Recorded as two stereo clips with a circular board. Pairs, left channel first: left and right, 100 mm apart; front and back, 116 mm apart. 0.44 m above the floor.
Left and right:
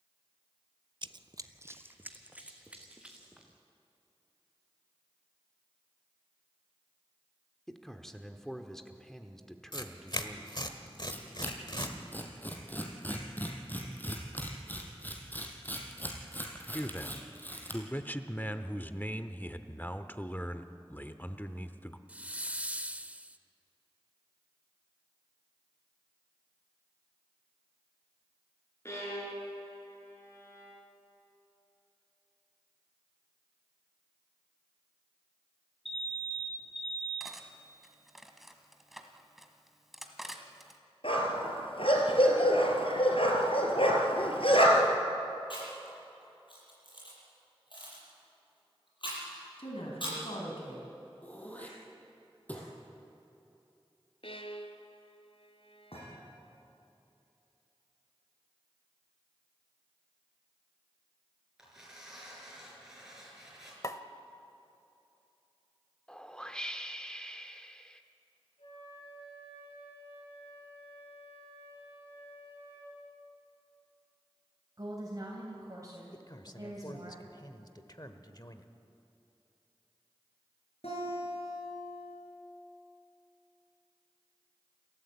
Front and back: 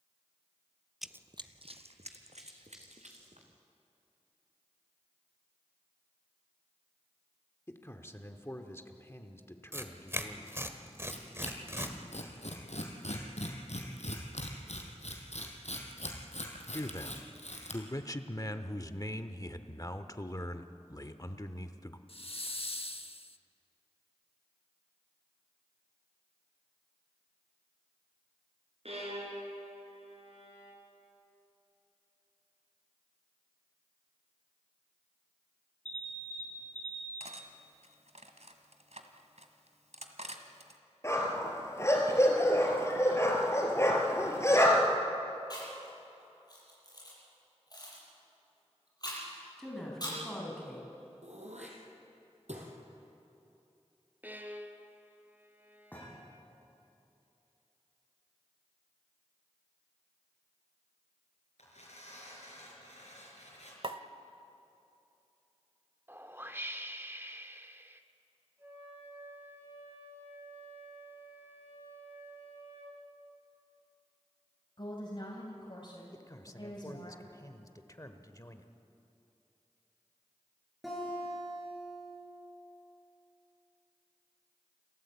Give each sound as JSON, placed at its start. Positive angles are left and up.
{"t": 1.0, "sound": "running footsteps", "azimuth_deg": -90, "distance_m": 0.6}
{"t": 7.7, "sound": "a man speaking", "azimuth_deg": 10, "distance_m": 1.2}
{"t": 9.7, "sound": "tearing paper", "azimuth_deg": 115, "distance_m": 1.5}
{"t": 11.1, "sound": "tearing paper", "azimuth_deg": 20, "distance_m": 2.5}
{"t": 16.7, "sound": "a man speaking", "azimuth_deg": 30, "distance_m": 0.9}
{"t": 22.1, "sound": "a hiss", "azimuth_deg": -15, "distance_m": 0.7}
{"t": 28.9, "sound": "a violin", "azimuth_deg": 150, "distance_m": 5.0}
{"t": 35.9, "sound": "an alarm", "azimuth_deg": 80, "distance_m": 7.0}
{"t": 37.2, "sound": "cutlery clinking", "azimuth_deg": 180, "distance_m": 1.6}
{"t": 41.0, "sound": "a dog barking", "azimuth_deg": 65, "distance_m": 3.0}
{"t": 45.5, "sound": "chewing", "azimuth_deg": 55, "distance_m": 8.0}
{"t": 49.6, "sound": "a woman speaking", "azimuth_deg": 85, "distance_m": 4.0}
{"t": 51.2, "sound": "throat clearing", "azimuth_deg": 165, "distance_m": 3.5}
{"t": 54.2, "sound": "a violin", "azimuth_deg": 105, "distance_m": 1.3}
{"t": 55.9, "sound": "a thud", "azimuth_deg": 75, "distance_m": 8.5}
{"t": 61.6, "sound": "tearing paper", "azimuth_deg": -5, "distance_m": 6.0}
{"t": 63.8, "sound": "a pop", "azimuth_deg": 145, "distance_m": 0.9}
{"t": 66.1, "sound": "a whoosh", "azimuth_deg": 160, "distance_m": 1.0}
{"t": 68.6, "sound": "a flute", "azimuth_deg": 110, "distance_m": 8.0}
{"t": 74.8, "sound": "a woman speaking", "azimuth_deg": -40, "distance_m": 3.0}
{"t": 76.1, "sound": "a man speaking", "azimuth_deg": 55, "distance_m": 1.2}
{"t": 80.8, "sound": "a guitar", "azimuth_deg": 90, "distance_m": 7.5}